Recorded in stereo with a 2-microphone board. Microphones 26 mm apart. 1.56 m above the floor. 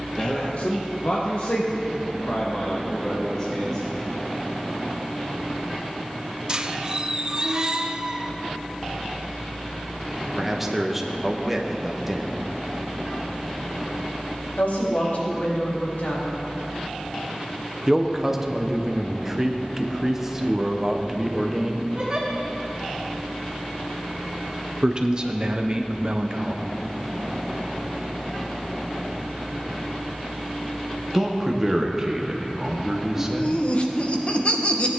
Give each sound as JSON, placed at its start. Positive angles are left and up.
{"t": 0.2, "sound": "a man speaking", "side_deg": 40, "distance_m": 1.7}
{"t": 6.5, "sound": "a squeak", "side_deg": -25, "distance_m": 0.6}
{"t": 10.4, "sound": "a man speaking", "side_deg": -5, "distance_m": 1.3}
{"t": 14.6, "sound": "a woman speaking", "side_deg": 70, "distance_m": 3.5}
{"t": 17.9, "sound": "a man speaking", "side_deg": -10, "distance_m": 1.1}
{"t": 21.9, "sound": "a giggle", "side_deg": -30, "distance_m": 3.0}
{"t": 24.8, "sound": "a man speaking", "side_deg": -35, "distance_m": 0.8}
{"t": 31.1, "sound": "a man speaking", "side_deg": -15, "distance_m": 1.3}
{"t": 33.2, "sound": "laughter", "side_deg": 40, "distance_m": 1.3}